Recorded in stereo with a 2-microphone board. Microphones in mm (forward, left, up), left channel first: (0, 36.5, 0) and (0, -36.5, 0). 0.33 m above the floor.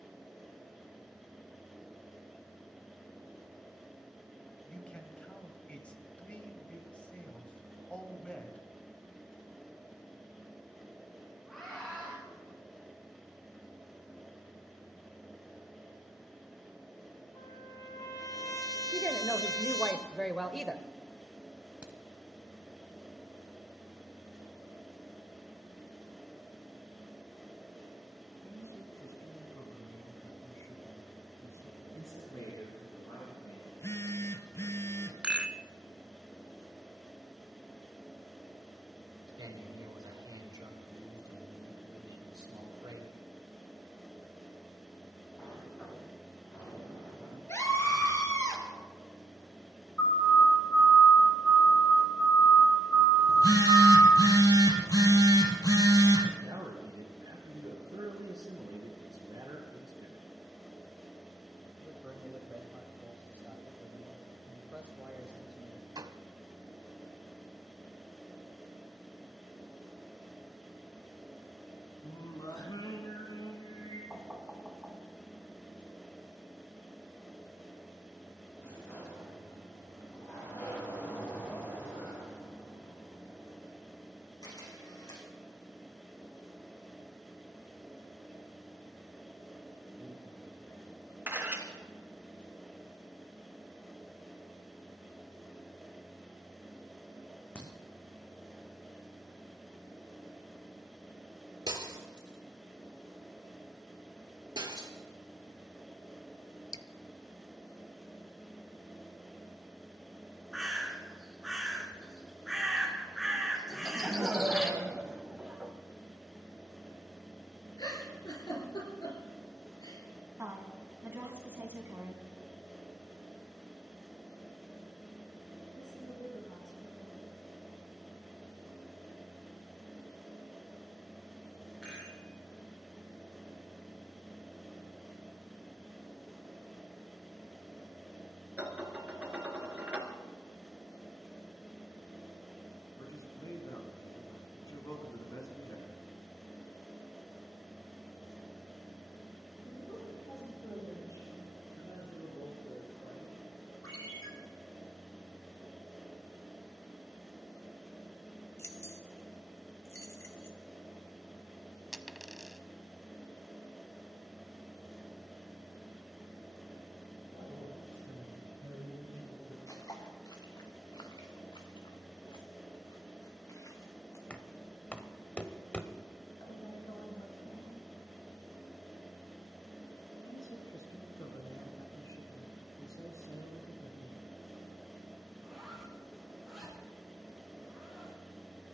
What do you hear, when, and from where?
4.7 s a man speaking: 15° left (ahead or behind), 2.0 m
11.5 s a scream: 10° left (ahead or behind), 9 m
17.4 s a trumpet: 55° left (ahead or behind), 2 m
18.9 s a woman speaking: 10° left (ahead or behind), 0.9 m
21.8 s a crack: 15° right (ahead or behind), 1.3 m
28.4 s a man speaking: 40° left (ahead or behind), 3 m
31.8 s a man speaking: 55° left (ahead or behind), 4.5 m
33.7 s a phone buzzing: 45° left (ahead or behind), 1.2 m
35.2 s a rattle: 15° right (ahead or behind), 0.7 m
39.3 s a man speaking: 70° right (ahead or behind), 4 m
45.4 s a sliding door: 20° left (ahead or behind), 4 m
47.5 s a scream: 40° left (ahead or behind), 6 m
50.0 s a siren: 30° left (ahead or behind), 9 m; by 54.2 s 35° left (ahead or behind), 7 m
53.3 s a phone buzzing: 60° left (ahead or behind), 2.5 m
56.4 s a man speaking: 60° right (ahead or behind), 3 m
61.8 s a man speaking: 20° right (ahead or behind), 1.4 m
66.0 s a gunshot: 70° right (ahead or behind), 0.7 m
72.0 s singing: 70° left (ahead or behind), 2.5 m
74.1 s knocking: 5° right (ahead or behind), 2.5 m
78.5 s a sliding door: 35° left (ahead or behind), 8.5 m
84.4 s a camera shutter: 70° left (ahead or behind), 5 m
89.8 s a man speaking: 30° left (ahead or behind), 7.5 m
91.3 s a camera shutter: 25° right (ahead or behind), 3.5 m
97.5 s a crack: 25° left (ahead or behind), 4 m
101.7 s breaking glass: 70° right (ahead or behind), 4 m
106.7 s dripping: 60° left (ahead or behind), 0.5 m
110.5 s a bird: 5° right (ahead or behind), 2.5 m
113.7 s laughter: 15° right (ahead or behind), 1.8 m
117.8 s a giggle: 65° left (ahead or behind), 5 m
120.4 s a woman speaking: 30° right (ahead or behind), 3.5 m
125.8 s a woman speaking: 55° left (ahead or behind), 6 m
131.8 s a rattle: 5° left (ahead or behind), 8 m
138.6 s dishes clattering: 20° right (ahead or behind), 3 m
143.0 s a man speaking: 55° left (ahead or behind), 3.5 m
149.6 s a woman speaking: 50° left (ahead or behind), 10 m
151.7 s a man speaking: 35° left (ahead or behind), 4.5 m
153.8 s a ringtone: 65° left (ahead or behind), 4.5 m
158.6 s keys jangling: 35° left (ahead or behind), 1.2 m
161.9 s a dropped coin: 5° right (ahead or behind), 0.6 m
167.3 s a man speaking: 20° left (ahead or behind), 9.5 m
169.7 s footsteps: 50° left (ahead or behind), 3 m; by 174.2 s 35° left (ahead or behind), 3 m
174.3 s knocking: 20° left (ahead or behind), 1.0 m
176.4 s a woman speaking: 70° left (ahead or behind), 4.5 m
180.2 s a man speaking: 60° left (ahead or behind), 3.5 m
185.4 s a zipper: centre (ahead or behind), 6.5 m